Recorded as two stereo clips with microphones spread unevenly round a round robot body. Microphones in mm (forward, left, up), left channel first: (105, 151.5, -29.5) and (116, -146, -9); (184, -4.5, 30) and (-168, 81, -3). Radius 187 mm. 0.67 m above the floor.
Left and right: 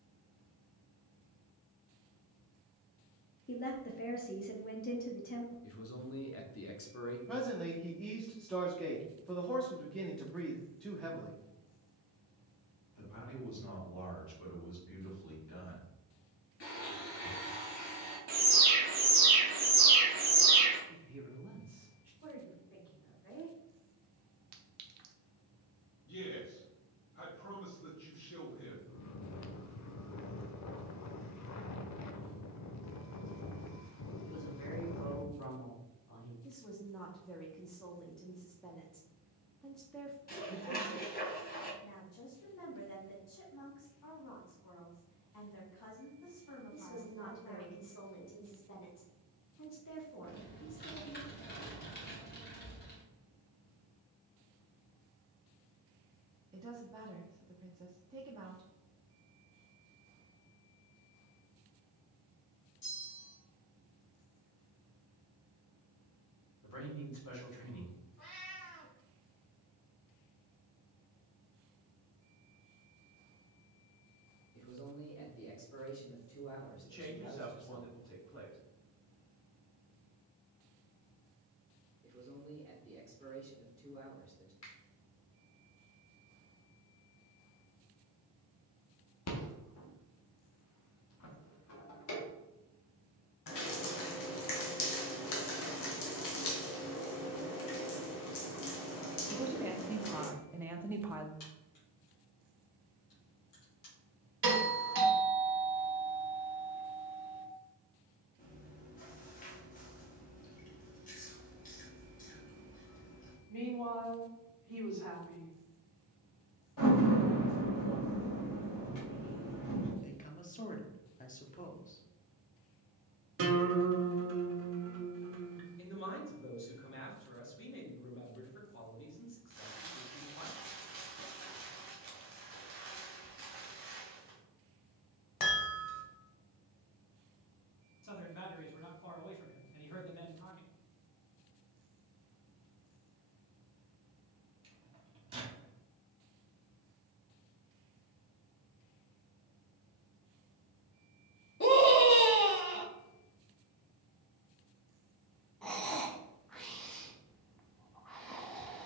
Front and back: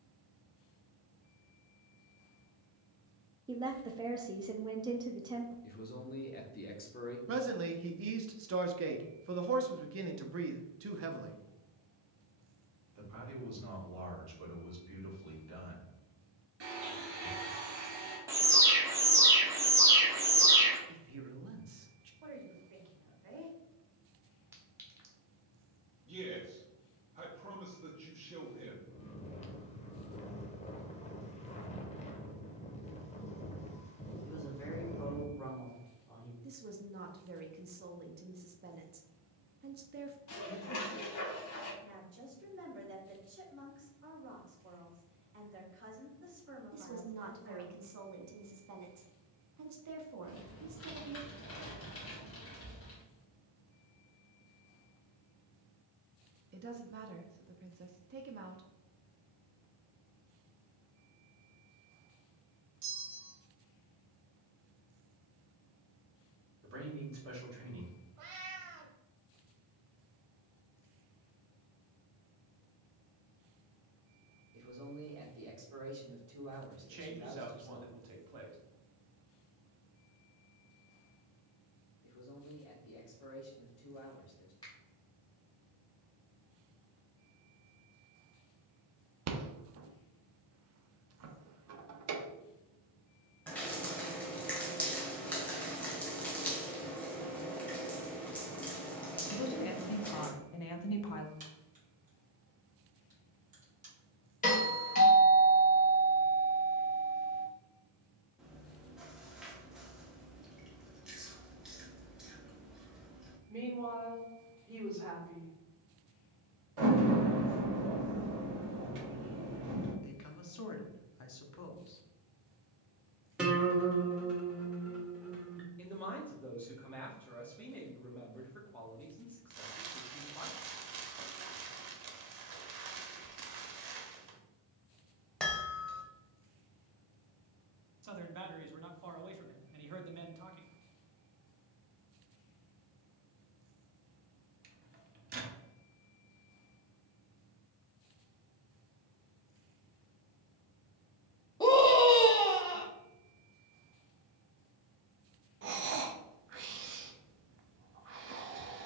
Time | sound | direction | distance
3.5 | a woman speaking | 105° left | 0.5 m
5.6 | a man speaking | 55° left | 1.0 m
7.3 | a man speaking | 175° left | 0.7 m
12.9 | a man speaking | 125° left | 2.5 m
16.6 | a blender | 110° left | 2.5 m
18.3 | an alarm | 130° right | 0.7 m
20.9 | a man speaking | 175° right | 0.7 m
22.2 | a woman speaking | 150° left | 1.5 m
24.5 | a clink | 115° right | 0.7 m
26.1 | a man speaking | 115° left | 1.2 m
28.9 | snoring | 55° left | 0.6 m
34.2 | a man speaking | 70° left | 2 m
36.4 | a woman speaking | 170° left | 0.6 m
40.3 | dishes clattering | 30° left | 1.4 m
41.8 | a woman speaking | 110° left | 2.5 m
46.7 | a woman speaking | 140° left | 1.0 m
50.2 | typing on a keyboard | 40° left | 1.7 m
56.5 | a woman speaking | 165° right | 0.5 m
62.8 | a bell | 155° left | 1.9 m
66.6 | a man speaking | 120° left | 2.5 m
68.2 | a cat meowing | 160° left | 1.4 m
74.5 | a man speaking | 130° left | 2 m
76.8 | a man speaking | 165° left | 1.5 m
82.0 | a man speaking | 5° right | 2.0 m
84.6 | a finger snap | 70° left | 2 m
89.3 | a rattle | 125° left | 0.7 m
93.5 | dripping | 70° left | 1.3 m
99.3 | a woman speaking | straight ahead | 0.9 m
101.4 | a crack | 100° left | 2.5 m
104.4 | a doorbell | 80° right | 1.6 m
108.4 | chewing | 90° left | 1.0 m
113.5 | a woman speaking | 90° left | 2.5 m
116.8 | a door slam | 130° left | 2 m
120.0 | a woman speaking | 30° left | 1.0 m
123.4 | a guitar | 115° right | 0.9 m
125.8 | a man speaking | 75° left | 1.4 m
129.5 | crumpling | 155° right | 0.8 m
135.4 | a chime | 75° left | 1.2 m
138.0 | a man speaking | 135° left | 1.0 m
144.6 | a microwave | 160° right | 0.6 m
151.6 | a scream | 65° left | 1.0 m
155.6 | breathing | 175° right | 0.5 m